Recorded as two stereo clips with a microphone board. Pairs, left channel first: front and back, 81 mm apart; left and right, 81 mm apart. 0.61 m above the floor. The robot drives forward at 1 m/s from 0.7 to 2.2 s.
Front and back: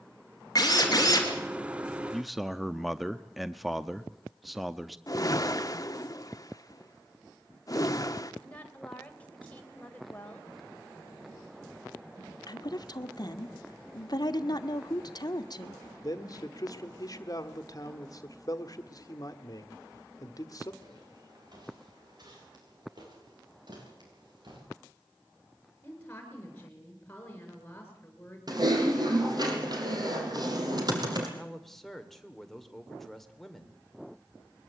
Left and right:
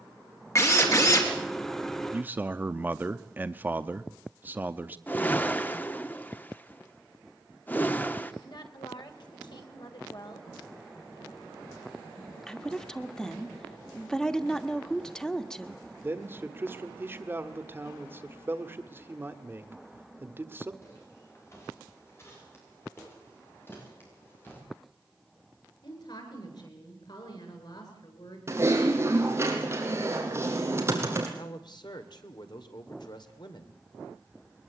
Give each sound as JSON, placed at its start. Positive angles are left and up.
{"t": 0.6, "sound": "a drill", "azimuth_deg": 40, "distance_m": 4.0}
{"t": 2.1, "sound": "a man speaking", "azimuth_deg": -75, "distance_m": 0.7}
{"t": 5.1, "sound": "a whoosh", "azimuth_deg": 25, "distance_m": 1.0}
{"t": 8.4, "sound": "a woman speaking", "azimuth_deg": 70, "distance_m": 2.5}
{"t": 12.5, "sound": "a woman speaking", "azimuth_deg": 10, "distance_m": 1.4}
{"t": 16.0, "sound": "a man speaking", "azimuth_deg": -30, "distance_m": 1.5}
{"t": 20.8, "sound": "footsteps", "azimuth_deg": 145, "distance_m": 10.0}
{"t": 25.8, "sound": "a woman speaking", "azimuth_deg": 70, "distance_m": 7.5}
{"t": 28.5, "sound": "typing on a keyboard", "azimuth_deg": -150, "distance_m": 3.5}
{"t": 31.4, "sound": "a man speaking", "azimuth_deg": 85, "distance_m": 2.0}